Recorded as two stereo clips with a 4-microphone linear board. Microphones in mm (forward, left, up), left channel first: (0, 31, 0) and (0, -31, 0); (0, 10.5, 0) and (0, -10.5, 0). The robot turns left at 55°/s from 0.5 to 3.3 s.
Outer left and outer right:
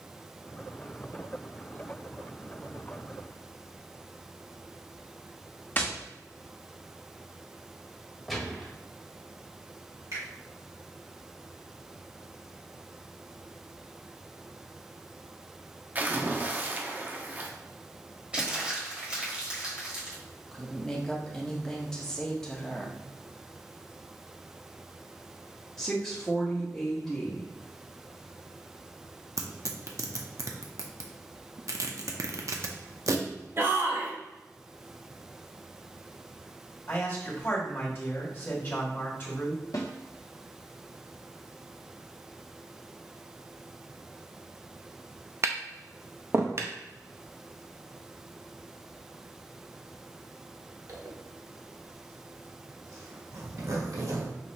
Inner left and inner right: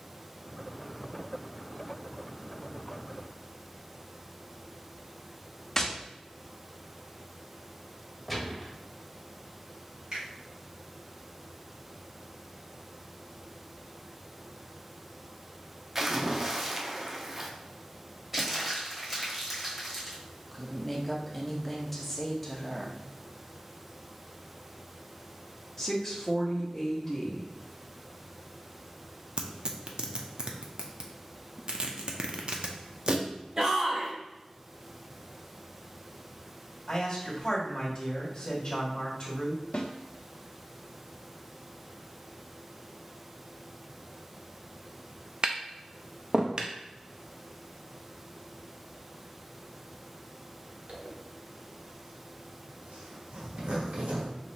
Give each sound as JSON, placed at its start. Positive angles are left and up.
{"t": 5.8, "sound": "tapping", "side_deg": 25, "distance_m": 1.2}
{"t": 8.3, "sound": "a gunshot", "side_deg": 0, "distance_m": 1.2}
{"t": 10.1, "sound": "a finger snap", "side_deg": -60, "distance_m": 2.0}
{"t": 15.9, "sound": "a splash", "side_deg": -25, "distance_m": 0.6}
{"t": 18.3, "sound": "crumpling", "side_deg": -15, "distance_m": 1.9}
{"t": 20.5, "sound": "a woman speaking", "side_deg": 10, "distance_m": 1.0}
{"t": 25.8, "sound": "a woman speaking", "side_deg": 10, "distance_m": 1.2}
{"t": 29.4, "sound": "tearing paper", "side_deg": -60, "distance_m": 0.7}
{"t": 33.6, "sound": "a shout", "side_deg": -40, "distance_m": 1.8}
{"t": 36.9, "sound": "a man speaking", "side_deg": 35, "distance_m": 2.0}
{"t": 39.7, "sound": "a snare drum", "side_deg": 65, "distance_m": 0.9}
{"t": 45.4, "sound": "tapping", "side_deg": -50, "distance_m": 0.7}
{"t": 50.9, "sound": "a zipper", "side_deg": -70, "distance_m": 1.2}